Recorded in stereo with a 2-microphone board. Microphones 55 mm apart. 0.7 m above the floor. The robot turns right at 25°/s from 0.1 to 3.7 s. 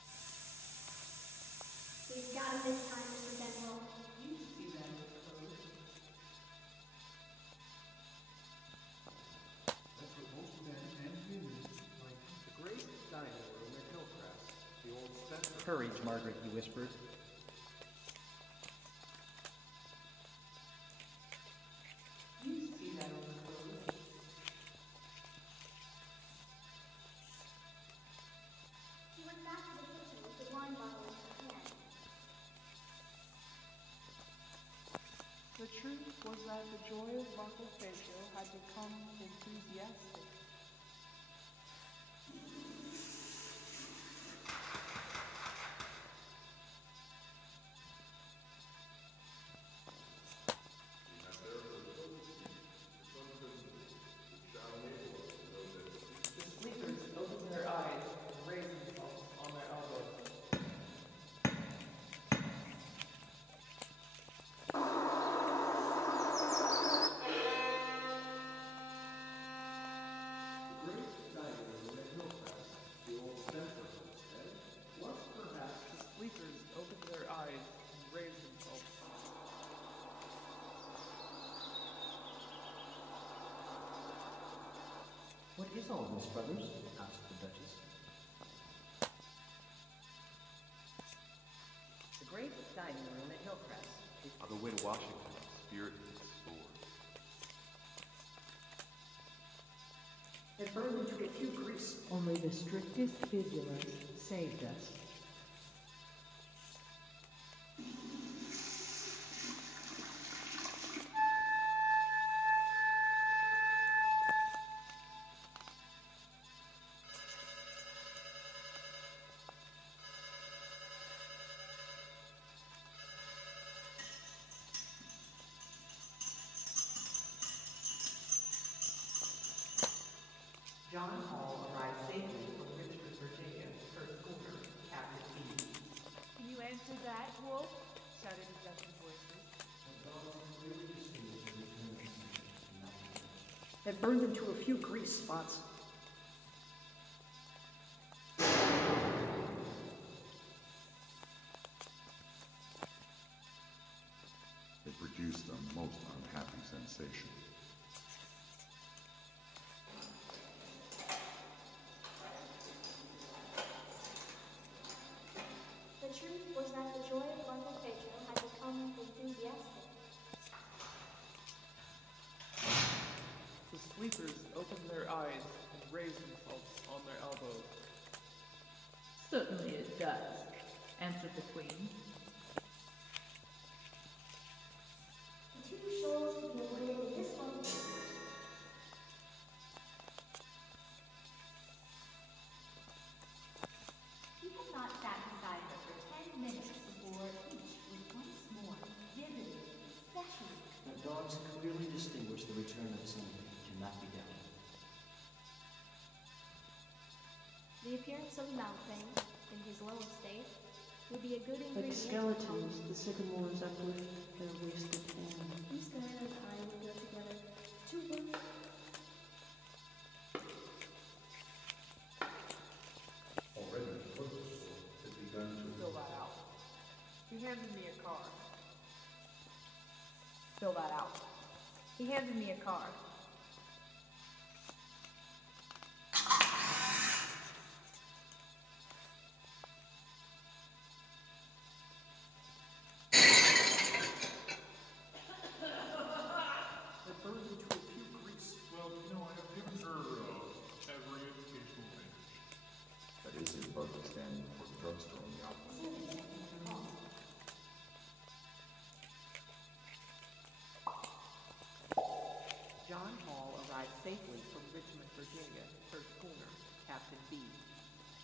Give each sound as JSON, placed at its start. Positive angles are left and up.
{"t": 2.1, "sound": "a woman speaking", "azimuth_deg": -125, "distance_m": 1.6}
{"t": 4.2, "sound": "a woman speaking", "side_deg": 10, "distance_m": 4.5}
{"t": 9.9, "sound": "a man speaking", "side_deg": 75, "distance_m": 2.5}
{"t": 12.5, "sound": "a man speaking", "side_deg": 60, "distance_m": 1.3}
{"t": 15.6, "sound": "a man speaking", "side_deg": -25, "distance_m": 0.6}
{"t": 22.4, "sound": "a woman speaking", "side_deg": -50, "distance_m": 3.5}
{"t": 29.1, "sound": "a woman speaking", "side_deg": -70, "distance_m": 3.0}
{"t": 35.6, "sound": "a woman speaking", "side_deg": 35, "distance_m": 0.7}
{"t": 42.3, "sound": "a running tap", "side_deg": 80, "distance_m": 3.5}
{"t": 44.5, "sound": "a whoosh", "side_deg": 5, "distance_m": 1.6}
{"t": 51.1, "sound": "a man speaking", "side_deg": 60, "distance_m": 2.5}
{"t": 56.4, "sound": "a woman speaking", "side_deg": 35, "distance_m": 3.5}
{"t": 60.5, "sound": "hammering", "side_deg": 70, "distance_m": 0.6}
{"t": 64.7, "sound": "a bird", "side_deg": 70, "distance_m": 0.5}
{"t": 67.2, "sound": "a violin", "side_deg": -55, "distance_m": 4.0}
{"t": 70.7, "sound": "a man speaking", "side_deg": 80, "distance_m": 4.0}
{"t": 75.9, "sound": "a woman speaking", "side_deg": 20, "distance_m": 0.8}
{"t": 79.0, "sound": "a bird", "side_deg": 25, "distance_m": 1.1}
{"t": 85.6, "sound": "a man speaking", "side_deg": -30, "distance_m": 1.1}
{"t": 92.2, "sound": "a man speaking", "side_deg": -20, "distance_m": 1.0}
{"t": 94.4, "sound": "a man speaking", "side_deg": -30, "distance_m": 0.7}
{"t": 100.6, "sound": "a woman speaking", "side_deg": -50, "distance_m": 1.6}
{"t": 102.1, "sound": "a woman speaking", "side_deg": 20, "distance_m": 0.6}
{"t": 107.8, "sound": "a running tap", "side_deg": -65, "distance_m": 0.9}
{"t": 111.1, "sound": "a flute", "side_deg": -50, "distance_m": 3.5}
{"t": 117.0, "sound": "a ringtone", "side_deg": -30, "distance_m": 5.0}
{"t": 124.0, "sound": "keys jangling", "side_deg": -55, "distance_m": 3.5}
{"t": 130.8, "sound": "a woman speaking", "side_deg": -70, "distance_m": 4.0}
{"t": 136.4, "sound": "a woman speaking", "side_deg": -20, "distance_m": 0.7}
{"t": 139.8, "sound": "a man speaking", "side_deg": -45, "distance_m": 4.5}
{"t": 143.8, "sound": "a woman speaking", "side_deg": 40, "distance_m": 0.8}
{"t": 148.4, "sound": "a door slam", "side_deg": 70, "distance_m": 1.6}
{"t": 154.8, "sound": "a man speaking", "side_deg": 10, "distance_m": 0.6}
{"t": 159.9, "sound": "keys jangling", "side_deg": -65, "distance_m": 1.8}
{"t": 166.0, "sound": "a woman speaking", "side_deg": -15, "distance_m": 2.0}
{"t": 170.5, "sound": "tearing paper", "side_deg": 20, "distance_m": 4.0}
{"t": 173.7, "sound": "a woman speaking", "side_deg": 20, "distance_m": 0.7}
{"t": 179.2, "sound": "a woman speaking", "side_deg": -30, "distance_m": 0.7}
{"t": 185.5, "sound": "a woman speaking", "side_deg": 10, "distance_m": 4.5}
{"t": 187.6, "sound": "a chime", "side_deg": -70, "distance_m": 1.7}
{"t": 194.4, "sound": "a woman speaking", "side_deg": 50, "distance_m": 1.7}
{"t": 200.8, "sound": "a man speaking", "side_deg": 0, "distance_m": 1.8}
{"t": 207.8, "sound": "a woman speaking", "side_deg": -5, "distance_m": 0.7}
{"t": 211.8, "sound": "a woman speaking", "side_deg": -55, "distance_m": 0.9}
{"t": 215.7, "sound": "a woman speaking", "side_deg": 45, "distance_m": 1.0}
{"t": 218.3, "sound": "a clap", "side_deg": -35, "distance_m": 1.1}
{"t": 223.6, "sound": "a man speaking", "side_deg": 75, "distance_m": 3.0}
{"t": 225.8, "sound": "a woman speaking", "side_deg": -55, "distance_m": 0.9}
{"t": 230.6, "sound": "a woman speaking", "side_deg": 40, "distance_m": 0.6}
{"t": 236.1, "sound": "a camera shutter", "side_deg": -30, "distance_m": 1.0}
{"t": 243.1, "sound": "breaking glass", "side_deg": 0, "distance_m": 0.7}
{"t": 245.1, "sound": "a cough", "side_deg": 50, "distance_m": 4.5}
{"t": 247.1, "sound": "a woman speaking", "side_deg": -40, "distance_m": 1.1}
{"t": 248.7, "sound": "a man speaking", "side_deg": 30, "distance_m": 1.6}
{"t": 253.2, "sound": "a man speaking", "side_deg": -15, "distance_m": 1.3}
{"t": 255.6, "sound": "a woman speaking", "side_deg": -55, "distance_m": 4.0}
{"t": 260.9, "sound": "a pop", "side_deg": -40, "distance_m": 1.2}
{"t": 262.8, "sound": "a woman speaking", "side_deg": -50, "distance_m": 0.7}